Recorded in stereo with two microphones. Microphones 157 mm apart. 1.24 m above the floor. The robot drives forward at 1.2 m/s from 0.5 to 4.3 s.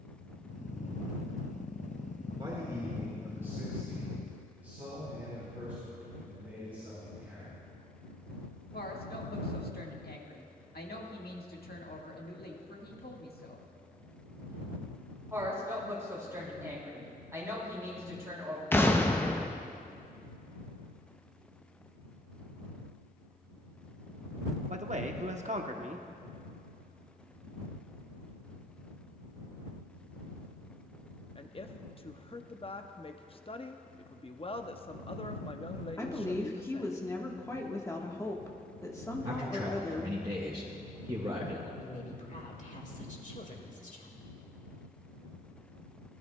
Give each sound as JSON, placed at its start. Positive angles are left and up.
{"t": 2.4, "sound": "a man speaking", "side_deg": -30, "distance_m": 1.5}
{"t": 8.7, "sound": "a woman speaking", "side_deg": 85, "distance_m": 1.5}
{"t": 15.3, "sound": "a woman speaking", "side_deg": -20, "distance_m": 3.0}
{"t": 18.7, "sound": "an explosion", "side_deg": 15, "distance_m": 0.7}
{"t": 24.7, "sound": "a man speaking", "side_deg": -50, "distance_m": 0.8}
{"t": 31.4, "sound": "a woman speaking", "side_deg": 35, "distance_m": 0.6}
{"t": 36.0, "sound": "a woman speaking", "side_deg": 20, "distance_m": 1.2}
{"t": 39.2, "sound": "a man speaking", "side_deg": -35, "distance_m": 1.6}
{"t": 41.8, "sound": "a woman speaking", "side_deg": 55, "distance_m": 1.8}